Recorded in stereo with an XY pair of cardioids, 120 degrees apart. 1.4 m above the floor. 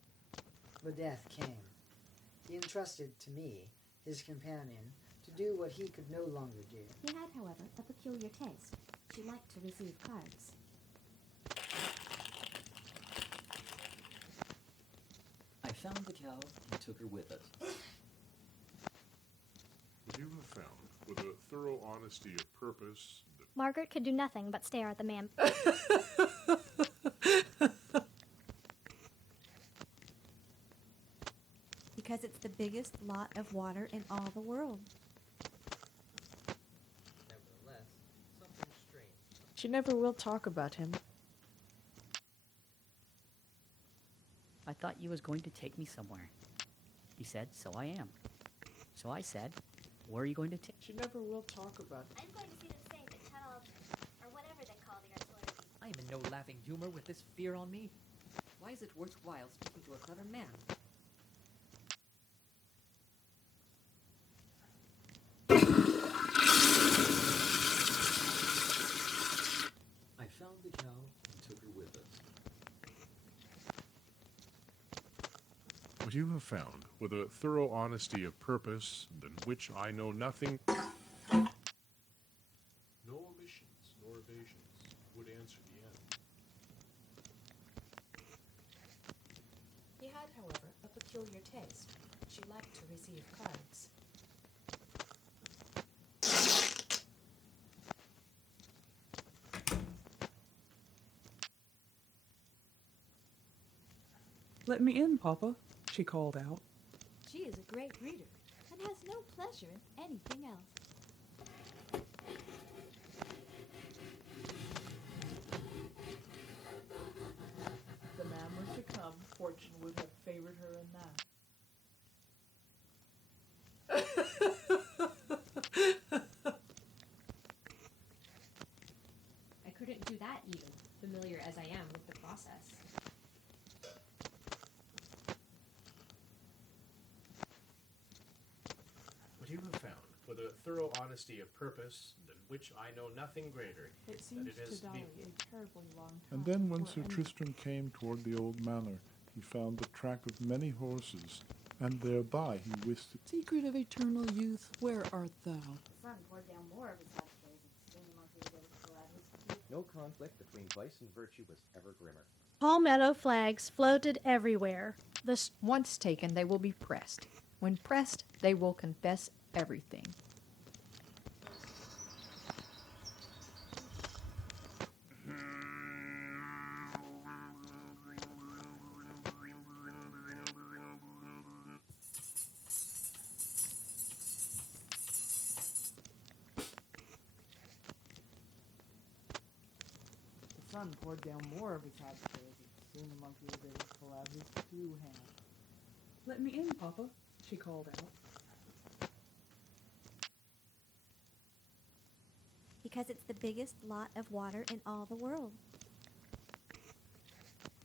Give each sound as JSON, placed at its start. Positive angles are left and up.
{"t": 0.8, "sound": "a man speaking", "azimuth_deg": 10, "distance_m": 3.5}
{"t": 7.0, "sound": "a woman speaking", "azimuth_deg": -30, "distance_m": 1.7}
{"t": 11.6, "sound": "crumpling", "azimuth_deg": 60, "distance_m": 1.4}
{"t": 15.6, "sound": "a man speaking", "azimuth_deg": -10, "distance_m": 3.0}
{"t": 17.6, "sound": "a sneeze", "azimuth_deg": 0, "distance_m": 3.5}
{"t": 20.1, "sound": "a man speaking", "azimuth_deg": -40, "distance_m": 1.6}
{"t": 23.6, "sound": "a woman speaking", "azimuth_deg": 15, "distance_m": 0.5}
{"t": 25.4, "sound": "a giggle", "azimuth_deg": -45, "distance_m": 0.5}
{"t": 32.0, "sound": "a woman speaking", "azimuth_deg": -10, "distance_m": 1.1}
{"t": 37.3, "sound": "a man speaking", "azimuth_deg": 25, "distance_m": 6.5}
{"t": 39.6, "sound": "a woman speaking", "azimuth_deg": 40, "distance_m": 0.8}
{"t": 44.7, "sound": "a man speaking", "azimuth_deg": -5, "distance_m": 0.6}
{"t": 50.8, "sound": "a woman speaking", "azimuth_deg": 30, "distance_m": 2.5}
{"t": 52.1, "sound": "a woman speaking", "azimuth_deg": 25, "distance_m": 5.5}
{"t": 55.8, "sound": "a man speaking", "azimuth_deg": -20, "distance_m": 1.2}
{"t": 58.6, "sound": "a man speaking", "azimuth_deg": 15, "distance_m": 2.0}
{"t": 65.5, "sound": "a toilet flushing", "azimuth_deg": 35, "distance_m": 0.5}
{"t": 70.2, "sound": "a man speaking", "azimuth_deg": -25, "distance_m": 3.5}
{"t": 76.0, "sound": "a man speaking", "azimuth_deg": -30, "distance_m": 0.5}
{"t": 80.7, "sound": "a toilet flushing", "azimuth_deg": 5, "distance_m": 1.7}
{"t": 83.0, "sound": "a man speaking", "azimuth_deg": 35, "distance_m": 4.0}
{"t": 90.0, "sound": "a woman speaking", "azimuth_deg": 10, "distance_m": 6.0}
{"t": 96.2, "sound": "tearing paper", "azimuth_deg": 30, "distance_m": 1.1}
{"t": 99.5, "sound": "a door slam", "azimuth_deg": 40, "distance_m": 0.7}
{"t": 104.7, "sound": "a woman speaking", "azimuth_deg": -40, "distance_m": 0.7}
{"t": 107.3, "sound": "a woman speaking", "azimuth_deg": 20, "distance_m": 1.9}
{"t": 111.4, "sound": "cutlery clinking", "azimuth_deg": 50, "distance_m": 2.5}
{"t": 118.0, "sound": "a woman speaking", "azimuth_deg": -35, "distance_m": 2.0}
{"t": 123.9, "sound": "a giggle", "azimuth_deg": 25, "distance_m": 1.8}
{"t": 129.6, "sound": "a woman speaking", "azimuth_deg": 70, "distance_m": 2.0}
{"t": 133.8, "sound": "a cowbell", "azimuth_deg": -20, "distance_m": 4.0}
{"t": 139.4, "sound": "a man speaking", "azimuth_deg": 10, "distance_m": 4.5}
{"t": 144.1, "sound": "a woman speaking", "azimuth_deg": 25, "distance_m": 2.0}
{"t": 146.3, "sound": "a man speaking", "azimuth_deg": -15, "distance_m": 1.1}
{"t": 153.3, "sound": "a woman speaking", "azimuth_deg": -25, "distance_m": 0.8}
{"t": 155.9, "sound": "a woman speaking", "azimuth_deg": 40, "distance_m": 3.0}
{"t": 159.7, "sound": "a man speaking", "azimuth_deg": 25, "distance_m": 1.3}
{"t": 162.6, "sound": "a woman speaking", "azimuth_deg": 0, "distance_m": 0.5}
{"t": 165.6, "sound": "a woman speaking", "azimuth_deg": 55, "distance_m": 0.7}
{"t": 171.4, "sound": "a bird", "azimuth_deg": -15, "distance_m": 5.5}
{"t": 175.1, "sound": "singing", "azimuth_deg": 5, "distance_m": 1.2}
{"t": 181.9, "sound": "a bell", "azimuth_deg": 25, "distance_m": 5.5}
{"t": 186.6, "sound": "a snare drum", "azimuth_deg": 10, "distance_m": 4.0}
{"t": 190.6, "sound": "a woman speaking", "azimuth_deg": 40, "distance_m": 1.2}
{"t": 196.3, "sound": "a woman speaking", "azimuth_deg": 65, "distance_m": 1.9}
{"t": 202.8, "sound": "a woman speaking", "azimuth_deg": 5, "distance_m": 0.8}